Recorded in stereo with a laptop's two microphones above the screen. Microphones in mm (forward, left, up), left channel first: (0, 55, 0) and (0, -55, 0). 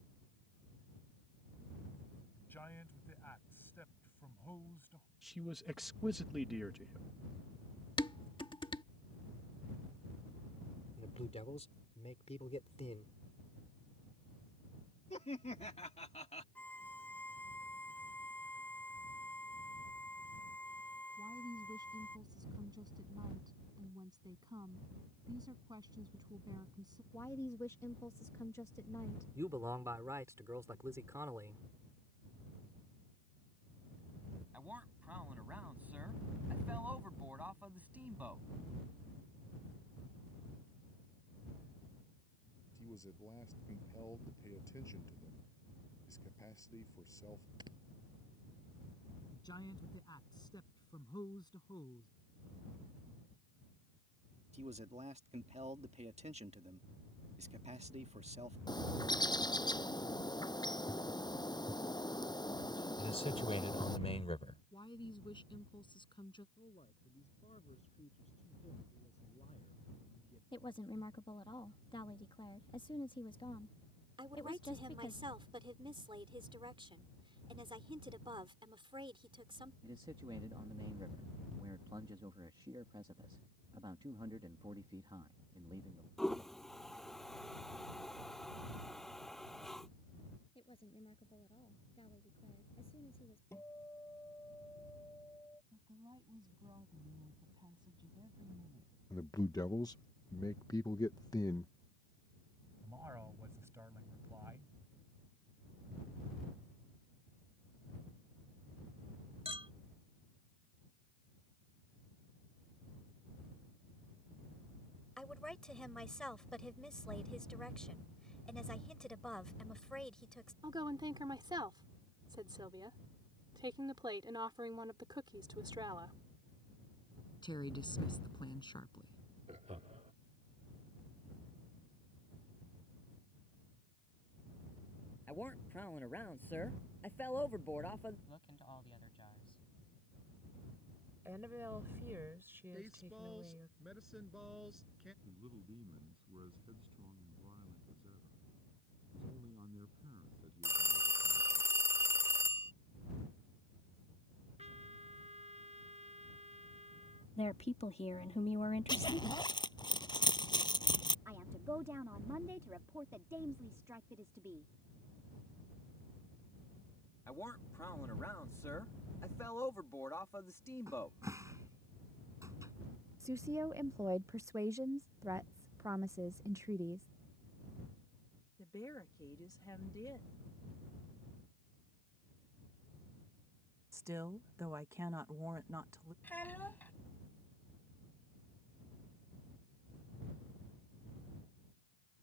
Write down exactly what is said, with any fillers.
The giant with the axe stepped from hose to hose. She was exquisitely dear to him. The Blue Devils make people get thin. Why these wish impulses come just at night, and whence they come, these are questions which will bear consider. Why these wish impulses come just at night? You belong by rights to girls like Lizzie Connolly. I weren't prowling around, sir. I fell overboard off of the steamboat. He was at last compelled to pay attention to them. His capacity for self... The giant with the axe stepped from hose to hose. He was at last compelled to pay attention to them. His capacity for self... It is situated on the main river. Why these wish impulses come just so like for these barbarous creatures too young to listen liar. It wasn't remarkable at all, Dolly declared, as soon as he was gone. I would write to him myself, but have mislaid his direction. And as I hinted above, am afraid he took some... It is situated on the main river, where it plunges over a sheer precipice, about two hundred forty feet high, in leaving the... It wasn't remarkable at all, Dolly declared, as soon as he was... But the light was broadening with the passage of every minute. And the Blue Devils make people get thin. Tomorrow, was the startling reply. I would write to him myself, but have mislaid his direction. And as I hinted above, am afraid he took... I'll go and thank her myself, said Sylvia, taking the plate and offering one of the cookies to Estrella. Terry dismissed the plan sharply. I weren't prowling around, sir. I fell overboard off of... Look into all the other jars. Annabelle fears she has Ace taken balls, away... medicine balls, can't... The little demons were as headstrong and violent as ever. It was only on their parents that he had been... There are people here in whom you are interested. I am to go down on Monday to report the Damesley strike that is to be. I weren't prowling around, sir. I fell overboard off of the steamboat. Susio employed persuasions, threats, promises, entreaties. The barricade is hemmed in. Still, though I cannot warrant not to look...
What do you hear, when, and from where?
2.4 s a man speaking: 20° left (ahead or behind)
5.2 s a man speaking: centre (ahead or behind)
8.0 s dishes clattering: 50° left (ahead or behind)
11.0 s a man speaking: 75° left (ahead or behind)
15.1 s laughter: 80° left
16.6 s a violin: 15° left (ahead or behind)
21.2 s a woman speaking: 40° right (ahead or behind)
27.1 s a woman speaking: 25° left (ahead or behind)
29.4 s a man speaking: 25° right (ahead or behind)
34.5 s a man speaking: 15° right (ahead or behind)
42.8 s a man speaking: 30° left (ahead or behind)
47.6 s snoring: 40° right (ahead or behind)
49.3 s a man speaking: 40° left (ahead or behind)
54.5 s a man speaking: 80° right
58.7 s a bird: 40° left (ahead or behind)
63.0 s a man speaking: 65° left (ahead or behind)
64.7 s a woman speaking: 45° left (ahead or behind)
66.6 s a man speaking: 85° left
70.5 s a woman speaking: 45° left (ahead or behind)
74.2 s a woman speaking: 50° right (ahead or behind)
79.8 s a man speaking: 45° right (ahead or behind)
86.2 s a toilet flushing: 5° left (ahead or behind)
90.5 s a woman speaking: 55° left (ahead or behind)
93.5 s a guitar: 25° left (ahead or behind)
95.7 s a woman speaking: 45° right (ahead or behind)
99.1 s a man speaking: 35° left (ahead or behind)
102.8 s a man speaking: 25° right (ahead or behind)
109.5 s a clink: 60° right (ahead or behind)
115.2 s a woman speaking: 5° left (ahead or behind)
120.6 s a woman speaking: 40° right (ahead or behind)
127.4 s a woman speaking: 45° left (ahead or behind)
129.5 s laughter: 85° right
135.3 s a man speaking: 15° left (ahead or behind)
138.3 s a man speaking: 50° left (ahead or behind)
141.2 s a woman speaking: 20° right (ahead or behind)
142.7 s a woman speaking: 5° right (ahead or behind)
145.2 s a man speaking: 55° right (ahead or behind)
150.6 s a phone ringing: 25° right (ahead or behind)
154.6 s a trumpet: 80° right
157.4 s a woman speaking: 70° left (ahead or behind)
158.9 s a zipper: 40° left (ahead or behind)
161.2 s a woman speaking: 25° right (ahead or behind)
167.3 s a man speaking: 25° left (ahead or behind)
170.9 s a cupboard door: 30° right (ahead or behind)
173.2 s a woman speaking: 25° right (ahead or behind)
178.6 s a woman speaking: 35° left (ahead or behind)
183.9 s a woman speaking: 25° right (ahead or behind)
186.2 s a child speaking: 15° left (ahead or behind)